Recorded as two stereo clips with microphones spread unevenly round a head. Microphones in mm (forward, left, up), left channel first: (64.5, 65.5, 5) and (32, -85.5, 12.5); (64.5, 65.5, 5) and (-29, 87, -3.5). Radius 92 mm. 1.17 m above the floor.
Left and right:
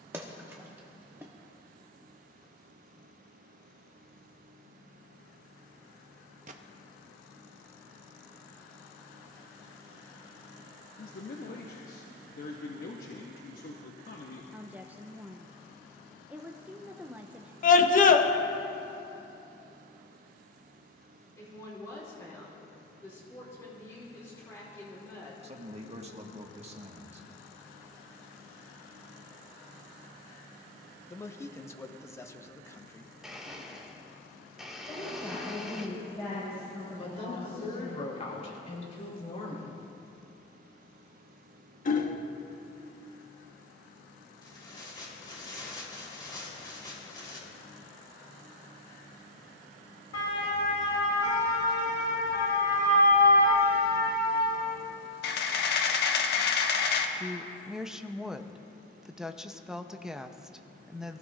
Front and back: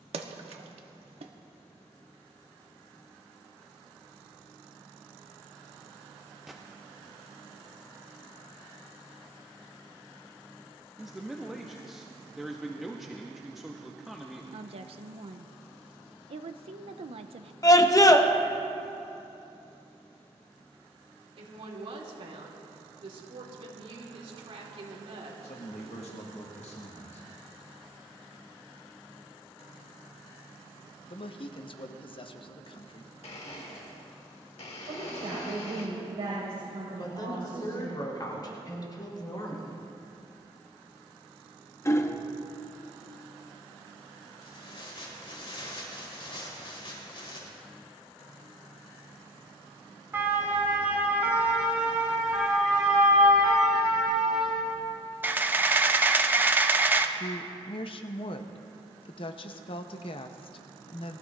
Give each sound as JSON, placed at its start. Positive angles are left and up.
{"t": 0.1, "sound": "a splash", "azimuth_deg": 180, "distance_m": 0.9}
{"t": 6.5, "sound": "a gunshot", "azimuth_deg": -115, "distance_m": 0.8}
{"t": 11.0, "sound": "a man speaking", "azimuth_deg": 85, "distance_m": 1.0}
{"t": 14.5, "sound": "a woman speaking", "azimuth_deg": 175, "distance_m": 0.6}
{"t": 17.6, "sound": "a scream", "azimuth_deg": 40, "distance_m": 1.0}
{"t": 21.4, "sound": "a woman speaking", "azimuth_deg": 155, "distance_m": 2.5}
{"t": 25.4, "sound": "a man speaking", "azimuth_deg": -55, "distance_m": 1.7}
{"t": 31.1, "sound": "a man speaking", "azimuth_deg": 10, "distance_m": 0.9}
{"t": 33.2, "sound": "a blender", "azimuth_deg": -15, "distance_m": 1.9}
{"t": 34.9, "sound": "a woman speaking", "azimuth_deg": 140, "distance_m": 5.0}
{"t": 37.0, "sound": "a woman speaking", "azimuth_deg": 30, "distance_m": 4.0}
{"t": 41.9, "sound": "hammering", "azimuth_deg": 45, "distance_m": 1.0}
{"t": 44.4, "sound": "tearing paper", "azimuth_deg": 15, "distance_m": 4.0}
{"t": 50.1, "sound": "a siren", "azimuth_deg": 105, "distance_m": 2.5}
{"t": 55.2, "sound": "a camera shutter", "azimuth_deg": 95, "distance_m": 0.9}
{"t": 57.2, "sound": "a woman speaking", "azimuth_deg": -15, "distance_m": 0.8}